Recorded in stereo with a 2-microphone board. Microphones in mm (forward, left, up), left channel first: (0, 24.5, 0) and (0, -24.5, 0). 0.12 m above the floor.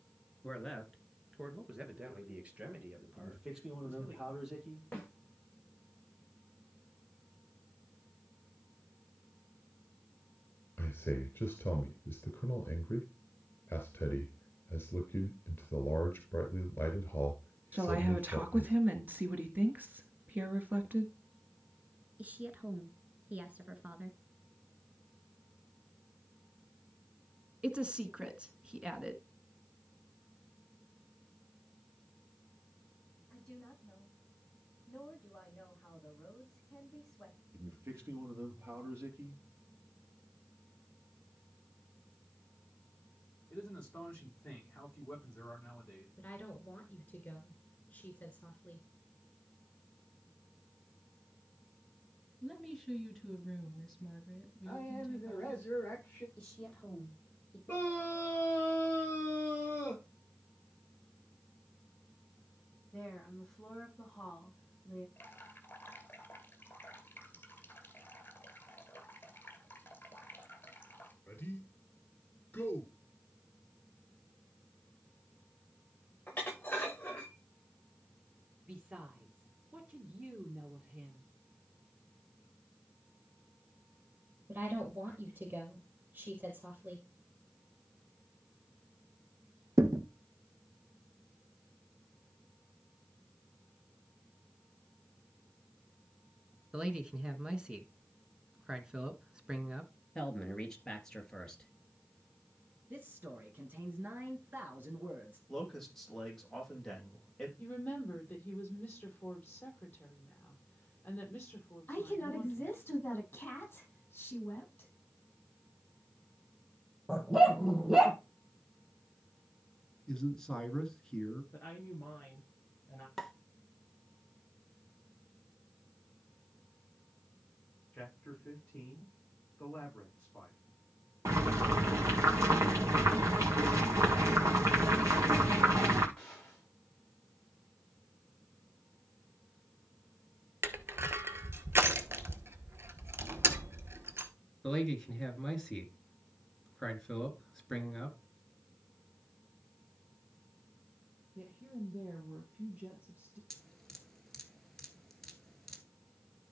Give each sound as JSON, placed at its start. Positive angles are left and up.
{"t": 0.4, "sound": "a man speaking", "side_deg": 15, "distance_m": 1.6}
{"t": 3.2, "sound": "a man speaking", "side_deg": -10, "distance_m": 3.5}
{"t": 4.9, "sound": "a snare drum", "side_deg": 25, "distance_m": 7.0}
{"t": 10.8, "sound": "a man speaking", "side_deg": 40, "distance_m": 1.5}
{"t": 17.7, "sound": "a woman speaking", "side_deg": -40, "distance_m": 1.6}
{"t": 22.2, "sound": "a woman speaking", "side_deg": -30, "distance_m": 1.2}
{"t": 27.6, "sound": "a woman speaking", "side_deg": -20, "distance_m": 1.1}
{"t": 33.3, "sound": "a woman speaking", "side_deg": 15, "distance_m": 6.5}
{"t": 37.5, "sound": "a man speaking", "side_deg": -55, "distance_m": 2.5}
{"t": 43.5, "sound": "a man speaking", "side_deg": 20, "distance_m": 5.5}
{"t": 46.2, "sound": "a woman speaking", "side_deg": 30, "distance_m": 1.8}
{"t": 52.4, "sound": "a woman speaking", "side_deg": -5, "distance_m": 1.8}
{"t": 54.6, "sound": "a man speaking", "side_deg": 25, "distance_m": 8.0}
{"t": 56.4, "sound": "a woman speaking", "side_deg": 20, "distance_m": 5.5}
{"t": 57.7, "sound": "a scream", "side_deg": 45, "distance_m": 9.0}
{"t": 62.9, "sound": "a woman speaking", "side_deg": 15, "distance_m": 4.5}
{"t": 65.2, "sound": "dripping", "side_deg": 40, "distance_m": 2.0}
{"t": 71.3, "sound": "a man speaking", "side_deg": 30, "distance_m": 1.7}
{"t": 76.3, "sound": "dishes clattering", "side_deg": 30, "distance_m": 8.0}
{"t": 78.7, "sound": "a woman speaking", "side_deg": -30, "distance_m": 2.0}
{"t": 84.5, "sound": "a woman speaking", "side_deg": -40, "distance_m": 3.5}
{"t": 89.8, "sound": "a thud", "side_deg": -80, "distance_m": 1.2}
{"t": 96.7, "sound": "a man speaking", "side_deg": -15, "distance_m": 1.1}
{"t": 100.2, "sound": "a man speaking", "side_deg": 10, "distance_m": 1.9}
{"t": 102.9, "sound": "a man speaking", "side_deg": -45, "distance_m": 2.0}
{"t": 105.5, "sound": "a man speaking", "side_deg": 10, "distance_m": 4.0}
{"t": 107.6, "sound": "a woman speaking", "side_deg": 30, "distance_m": 3.5}
{"t": 111.9, "sound": "a woman speaking", "side_deg": 40, "distance_m": 5.0}
{"t": 117.1, "sound": "a dog barking", "side_deg": -10, "distance_m": 1.6}
{"t": 120.1, "sound": "a man speaking", "side_deg": 10, "distance_m": 1.5}
{"t": 121.5, "sound": "a woman speaking", "side_deg": 45, "distance_m": 6.5}
{"t": 123.2, "sound": "a pop", "side_deg": 5, "distance_m": 0.6}
{"t": 127.9, "sound": "a man speaking", "side_deg": 25, "distance_m": 7.5}
{"t": 131.2, "sound": "boiling", "side_deg": -80, "distance_m": 1.8}
{"t": 136.2, "sound": "a gunshot", "side_deg": 20, "distance_m": 6.5}
{"t": 140.6, "sound": "crushing", "side_deg": -55, "distance_m": 0.9}
{"t": 144.6, "sound": "a man speaking", "side_deg": 10, "distance_m": 2.0}
{"t": 151.3, "sound": "a woman speaking", "side_deg": -25, "distance_m": 3.0}
{"t": 153.5, "sound": "dripping", "side_deg": 10, "distance_m": 1.5}